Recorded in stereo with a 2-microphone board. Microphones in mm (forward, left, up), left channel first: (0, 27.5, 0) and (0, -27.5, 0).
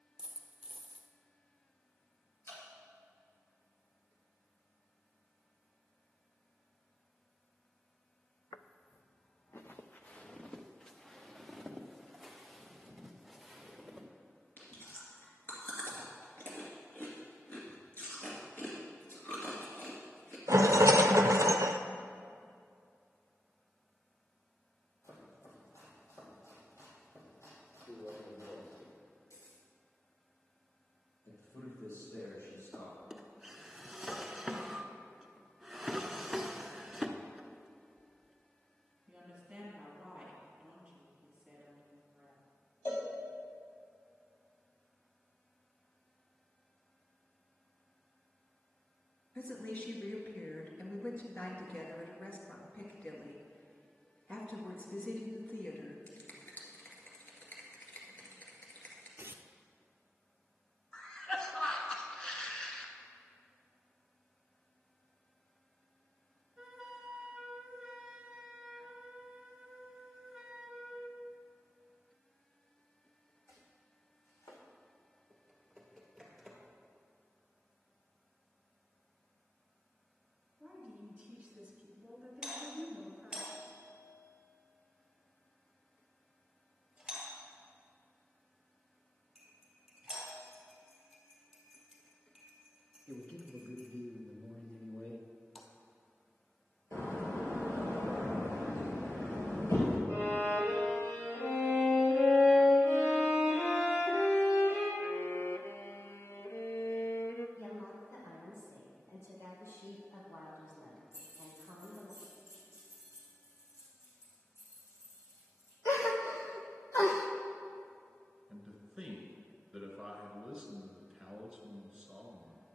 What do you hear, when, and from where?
0.2 s a dropped coin: 20° right (ahead or behind), 1.0 m
2.5 s dripping: 40° left (ahead or behind), 2.5 m
8.5 s footsteps: 85° left, 0.6 m; by 14.1 s 5° right (ahead or behind), 2.5 m
14.6 s chewing: 40° left (ahead or behind), 2 m
20.5 s a rattle: 75° right (ahead or behind), 0.6 m
25.0 s chopping: 70° left (ahead or behind), 3 m
27.9 s a man speaking: 35° left (ahead or behind), 3.5 m
29.3 s a camera shutter: 80° left, 3.5 m
31.2 s a man speaking: 55° left (ahead or behind), 4 m
32.7 s a drawer: 10° right (ahead or behind), 0.8 m
39.1 s a woman speaking: 15° right (ahead or behind), 2.5 m
42.9 s a cowbell: 55° left (ahead or behind), 3 m
49.4 s a woman speaking: 30° left (ahead or behind), 1.6 m
56.1 s a finger snap: 35° left (ahead or behind), 1.6 m
59.2 s tearing paper: 45° right (ahead or behind), 0.6 m
60.9 s a cough: 15° left (ahead or behind), 1.2 m
66.6 s a flute: 15° right (ahead or behind), 1.0 m
73.5 s chopping: 70° left (ahead or behind), 2.5 m
75.3 s typing on a keyboard: centre (ahead or behind), 2.5 m
80.6 s a woman speaking: 20° right (ahead or behind), 1.5 m
82.4 s a doorbell: 10° right (ahead or behind), 3 m
89.3 s cutlery clinking: 5° right (ahead or behind), 1.8 m
93.1 s a man speaking: 25° left (ahead or behind), 1.3 m
95.5 s a splash: centre (ahead or behind), 1.3 m
96.9 s a door slam: 55° left (ahead or behind), 2 m
100.1 s a violin: 55° left (ahead or behind), 2.5 m
105.0 s a violin: 60° left (ahead or behind), 0.5 m
107.6 s a woman speaking: 60° left (ahead or behind), 3.5 m
111.1 s keys jangling: 55° left (ahead or behind), 3.5 m
115.8 s a gasp: 65° left (ahead or behind), 1.2 m
118.5 s a man speaking: 15° right (ahead or behind), 1.4 m